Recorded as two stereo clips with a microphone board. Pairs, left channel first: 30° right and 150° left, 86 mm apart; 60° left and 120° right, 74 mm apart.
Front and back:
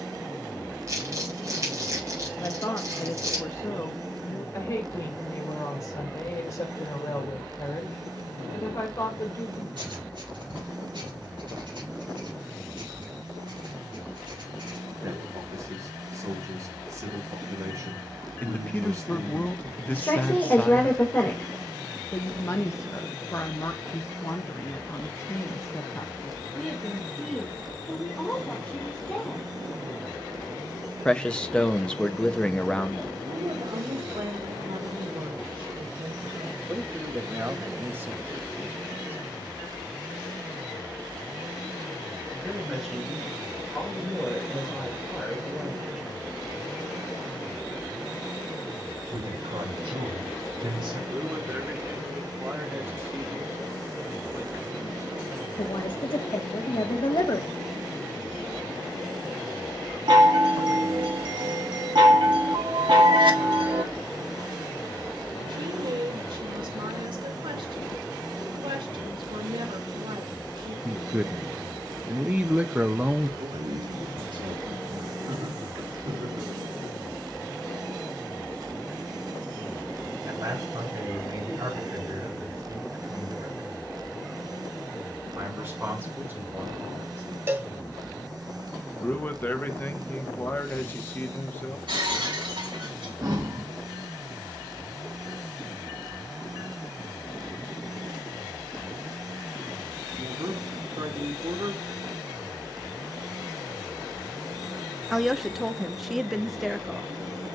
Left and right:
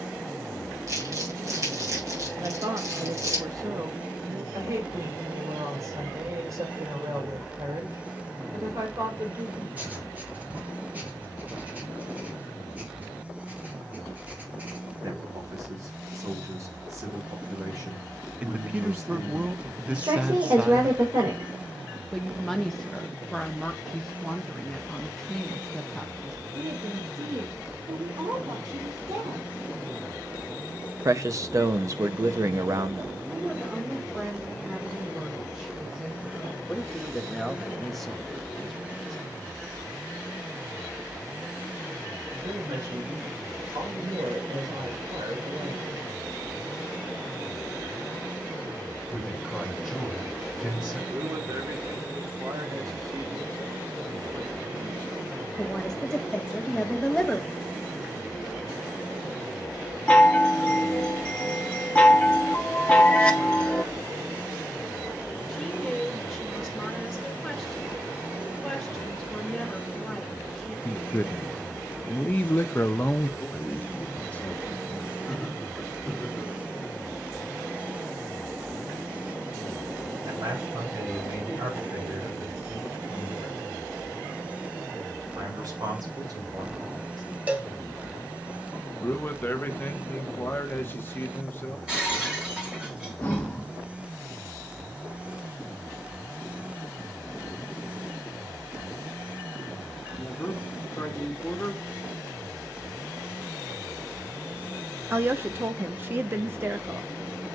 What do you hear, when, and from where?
0.9 s crumpling: 160° right, 5 m
2.4 s a woman speaking: 85° right, 0.7 m
4.5 s a woman speaking: 80° right, 4 m
9.8 s writing: 175° left, 4 m
15.0 s a man speaking: 160° right, 5.5 m
18.4 s a man speaking: 75° right, 0.5 m
19.9 s a woman speaking: 90° right, 2.5 m
22.1 s a woman speaking: 20° right, 0.6 m
26.6 s a woman speaking: 105° right, 2 m
31.1 s a man speaking: 105° right, 0.7 m
33.2 s a woman speaking: 165° left, 2 m
36.7 s a man speaking: 145° left, 1.0 m
42.3 s a woman speaking: 120° right, 2.5 m
49.1 s a man speaking: 155° left, 3.5 m
51.1 s a man speaking: 150° right, 1.6 m
55.6 s a woman speaking: 20° right, 1.7 m
60.1 s a chime: 135° left, 1.4 m
65.5 s a woman speaking: 150° left, 3 m
70.8 s a man speaking: 100° left, 0.5 m
73.4 s a man speaking: 130° left, 1.5 m
75.3 s laughter: 150° left, 2 m
80.2 s a man speaking: 155° right, 4.5 m
85.3 s a man speaking: 145° right, 7 m
87.5 s a cowbell: 170° right, 0.8 m
89.0 s a man speaking: 20° left, 0.9 m
91.9 s breaking glass: 165° left, 4 m
93.2 s breathing: 125° left, 1.3 m
100.2 s a man speaking: 135° left, 1.9 m
105.1 s a woman speaking: 125° right, 0.7 m